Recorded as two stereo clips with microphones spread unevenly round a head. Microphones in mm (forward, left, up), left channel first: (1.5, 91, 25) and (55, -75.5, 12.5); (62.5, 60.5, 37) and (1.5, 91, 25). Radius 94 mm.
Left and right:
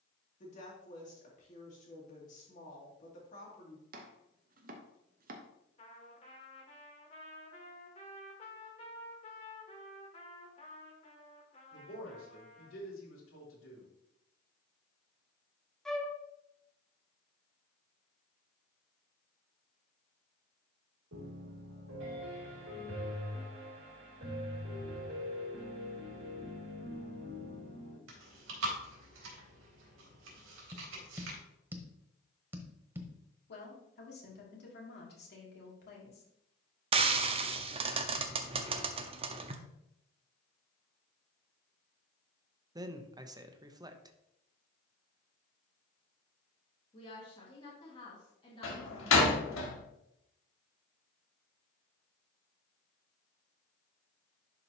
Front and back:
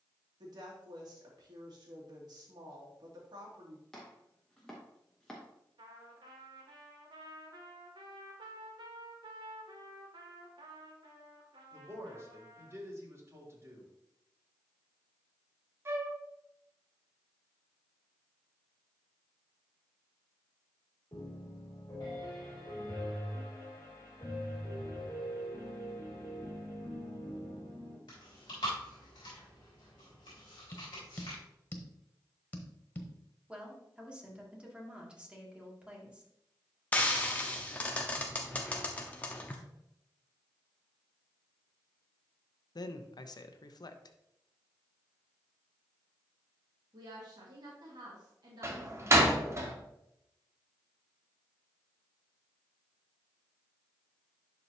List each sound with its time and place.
0.4 s a woman speaking: 160° left, 2.5 m
3.9 s chopping: 115° right, 0.9 m
5.8 s a trumpet: 165° left, 1.4 m
11.7 s a man speaking: 110° left, 3.5 m
15.8 s a flute: 165° right, 0.7 m
21.1 s a piano: 85° right, 3 m
28.1 s chewing: 80° right, 3 m
30.7 s tapping: 5° left, 1.1 m
33.5 s a woman speaking: 80° left, 2.5 m
36.9 s frying: 40° right, 0.6 m
42.8 s a man speaking: 5° right, 0.9 m
46.9 s a woman speaking: 175° left, 1.8 m
48.6 s a door slam: 105° left, 1.5 m